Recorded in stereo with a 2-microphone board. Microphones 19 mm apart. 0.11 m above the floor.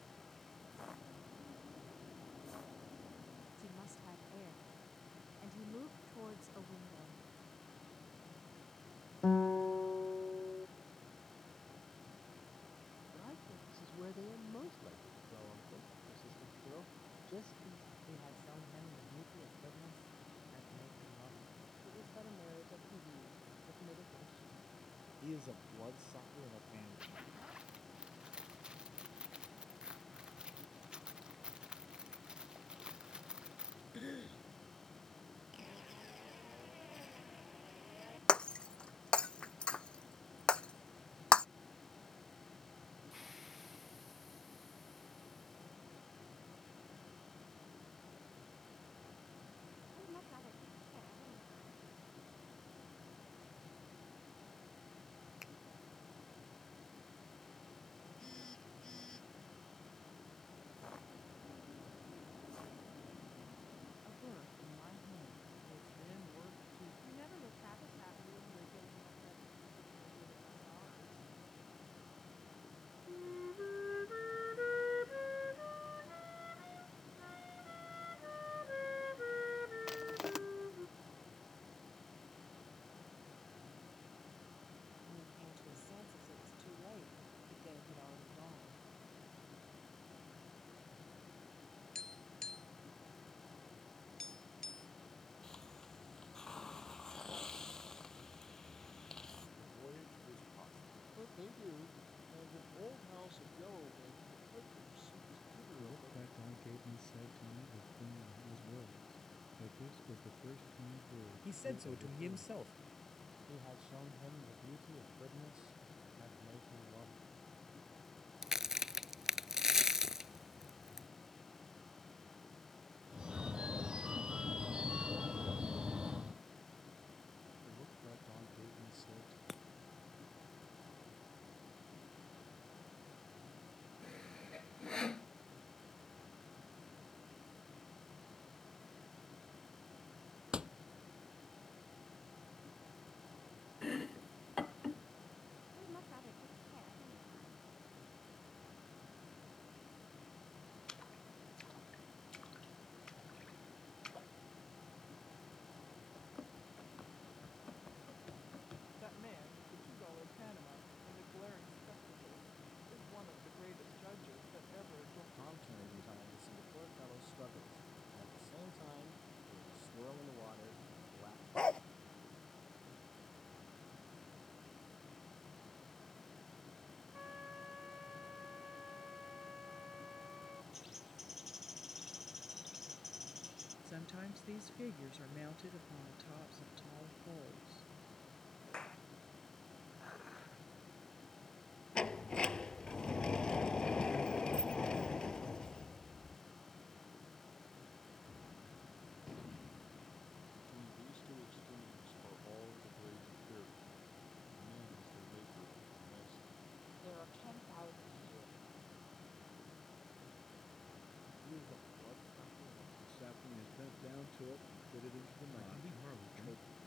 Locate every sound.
0.6 s footsteps: 15° left (ahead or behind)
3.6 s a woman speaking: 10° right (ahead or behind)
9.2 s a guitar: 50° left (ahead or behind)
13.1 s a man speaking: 55° left (ahead or behind)
18.1 s a man speaking: 55° left (ahead or behind)
21.9 s a woman speaking: 5° right (ahead or behind)
25.2 s a man speaking: 60° right (ahead or behind)
27.0 s a zipper: 60° right (ahead or behind)
33.9 s a cough: 35° left (ahead or behind)
35.5 s a zipper: 20° right (ahead or behind)
38.3 s breaking glass: 70° left (ahead or behind)
43.1 s a hiss: 15° right (ahead or behind)
50.0 s a woman speaking: 15° left (ahead or behind)
55.4 s a finger snap: 15° right (ahead or behind)
58.2 s a phone buzzing: 30° left (ahead or behind)
60.6 s footsteps: 60° left (ahead or behind); by 63.9 s 30° left (ahead or behind)
64.0 s a woman speaking: 40° left (ahead or behind)
67.0 s a woman speaking: 70° left (ahead or behind)
73.1 s a flute: 20° right (ahead or behind)
79.9 s crushing: 15° right (ahead or behind)
85.0 s a woman speaking: 35° right (ahead or behind)
92.0 s tapping: 30° left (ahead or behind)
95.4 s a hiss: 30° left (ahead or behind)
99.6 s a man speaking: 60° left (ahead or behind)
101.2 s a man speaking: 25° right (ahead or behind)
105.8 s a man speaking: 35° left (ahead or behind)
111.5 s a man speaking: 25° right (ahead or behind)
113.5 s a man speaking: 45° right (ahead or behind)
118.4 s a crack: 30° right (ahead or behind)
123.1 s a phone ringing: 65° right (ahead or behind)
127.7 s a man speaking: 20° left (ahead or behind)
129.5 s breaking glass: 5° right (ahead or behind)
134.0 s sawing: 45° left (ahead or behind)
140.5 s a door slam: 60° right (ahead or behind)
143.8 s chopping: 15° left (ahead or behind)
145.8 s a woman speaking: 5° right (ahead or behind)
150.9 s a splash: 40° left (ahead or behind)
156.2 s running footsteps: 5° left (ahead or behind); by 158.9 s 35° left (ahead or behind)
159.0 s a woman speaking: 55° left (ahead or behind)
165.3 s a man speaking: 20° right (ahead or behind)
171.6 s a dog barking: 65° left (ahead or behind)
177.1 s a flute: 75° right (ahead or behind)
180.7 s a bird: 25° right (ahead or behind)
183.8 s a woman speaking: 40° right (ahead or behind)
188.7 s a clap: 50° left (ahead or behind)
190.0 s dishes clattering: 10° right (ahead or behind)
191.9 s a sliding door: 60° left (ahead or behind)
198.2 s a gunshot: 10° left (ahead or behind)
200.6 s a man speaking: 65° left (ahead or behind)
207.0 s a woman speaking: 70° left (ahead or behind)
211.4 s a man speaking: 35° left (ahead or behind)
213.0 s a man speaking: 45° left (ahead or behind)
215.6 s a man speaking: 15° right (ahead or behind)